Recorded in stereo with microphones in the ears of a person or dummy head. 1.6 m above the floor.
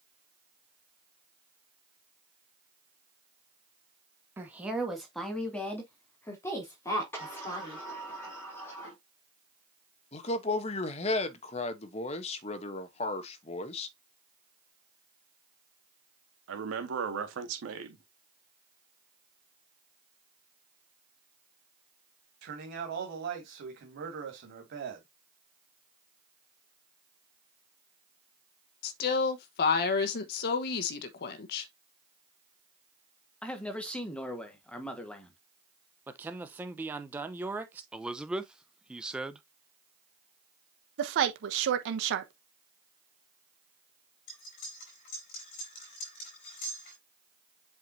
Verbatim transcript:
Her hair was fiery red, her face fat and spotty. "Look up over your head," cried the voice, rather a harsh voice. I remember a reference made. "Turning out all the lights so he can murder us in our bed." Still, fire isn't so easy to quench. "I have never seen Norway, our motherland." "But can the thing be undone, Yorick?" "Elizabeth," he said. The fight was short and sharp.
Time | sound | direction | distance
4.4 | a woman speaking | 10° right (ahead or behind) | 1.8 m
7.1 | a sliding door | 15° left (ahead or behind) | 4.5 m
10.1 | a man speaking | 35° left (ahead or behind) | 1.1 m
16.5 | a man speaking | 85° right | 1.8 m
22.4 | a man speaking | 55° right (ahead or behind) | 2.5 m
28.8 | a woman speaking | 60° left (ahead or behind) | 1.2 m
33.4 | a man speaking | 10° left (ahead or behind) | 1.1 m
36.1 | a man speaking | 10° right (ahead or behind) | 0.8 m
37.9 | a man speaking | centre (ahead or behind) | 0.5 m
41.0 | a woman speaking | 70° right (ahead or behind) | 1.2 m
44.3 | cutlery clinking | 50° left (ahead or behind) | 4.5 m